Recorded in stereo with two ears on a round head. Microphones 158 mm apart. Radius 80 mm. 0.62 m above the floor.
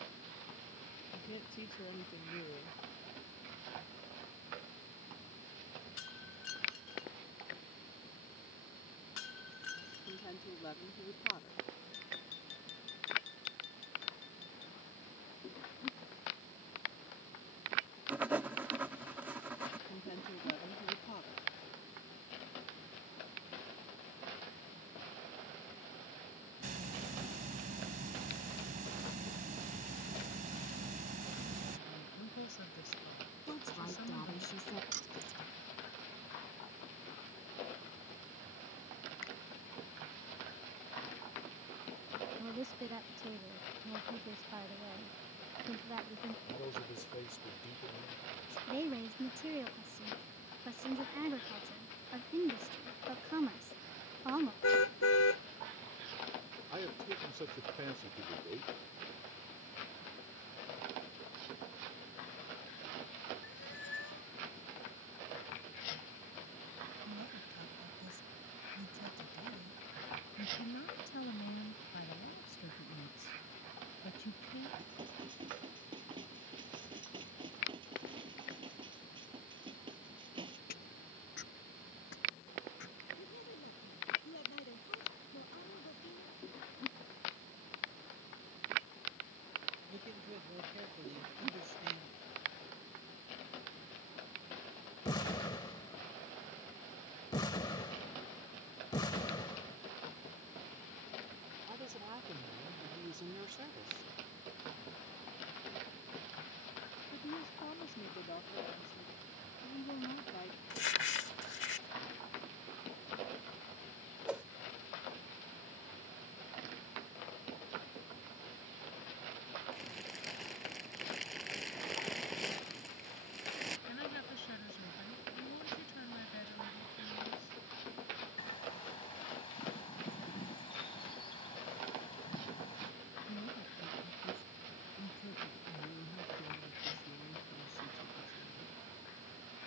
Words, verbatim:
I can't teach her anything new. From ten to eleven, Harry Potter. From ten to eleven, Harry Potter. That's right, Daddy, she said it's this way. Well, this bit at the table, more people spied away. Think of that, you think? Models of his face were deeper than the They raised material questions. Questions of agriculture, of industry, of commerce. Almost. I have taken such a fancy to debate. You cannot tell a man by the lobster he eats, but you can. You've never loved me. You have neither heart nor honorable feeling. Look into it more carefully. Understand it. Why does it happen, Mom, that he is in your service? But he has promised me, the doctor answered, that he will not bite. Can I have the shutters open? And won't you turn my bed a little, please? Whoever copied this entitled to know he found that this long passage of his life.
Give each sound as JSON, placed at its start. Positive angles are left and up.
{"t": 1.1, "sound": "a woman speaking", "side_deg": 25}
{"t": 6.0, "sound": "breaking glass", "side_deg": 85}
{"t": 10.1, "sound": "a woman speaking", "side_deg": 25}
{"t": 11.9, "sound": "tapping", "side_deg": 70}
{"t": 18.1, "sound": "writing", "side_deg": -10}
{"t": 19.9, "sound": "a woman speaking", "side_deg": 40}
{"t": 26.6, "sound": "a hiss", "side_deg": -45}
{"t": 31.9, "sound": "a woman speaking", "side_deg": 70}
{"t": 33.5, "sound": "a woman speaking", "side_deg": 20}
{"t": 34.9, "sound": "keys jangling", "side_deg": -40}
{"t": 39.2, "sound": "a finger snap", "side_deg": 70}
{"t": 42.4, "sound": "a woman speaking", "side_deg": -20}
{"t": 46.5, "sound": "a man speaking", "side_deg": 35}
{"t": 48.7, "sound": "a woman speaking", "side_deg": -15}
{"t": 54.6, "sound": "a car horn", "side_deg": 85}
{"t": 56.7, "sound": "a man speaking", "side_deg": -20}
{"t": 63.4, "sound": "a cat meowing", "side_deg": 65}
{"t": 67.0, "sound": "a woman speaking", "side_deg": -80}
{"t": 70.4, "sound": "a woman speaking", "side_deg": 60}
{"t": 74.8, "sound": "dishes clattering", "side_deg": -30}
{"t": 80.7, "sound": "footsteps", "side_deg": 50}
{"t": 83.2, "sound": "a woman speaking", "side_deg": 55}
{"t": 89.9, "sound": "a man speaking", "side_deg": -35}
{"t": 95.0, "sound": "an explosion", "side_deg": 20}
{"t": 101.7, "sound": "a woman speaking", "side_deg": -20}
{"t": 107.1, "sound": "a woman speaking", "side_deg": 40}
{"t": 110.7, "sound": "crumpling", "side_deg": 65}
{"t": 114.2, "sound": "a whoosh", "side_deg": -5}
{"t": 119.7, "sound": "crumpling", "side_deg": 0}
{"t": 123.9, "sound": "a woman speaking", "side_deg": 65}
{"t": 128.4, "sound": "a bird", "side_deg": 30}
{"t": 133.3, "sound": "a woman speaking", "side_deg": 50}
{"t": 135.7, "sound": "a woman speaking", "side_deg": 35}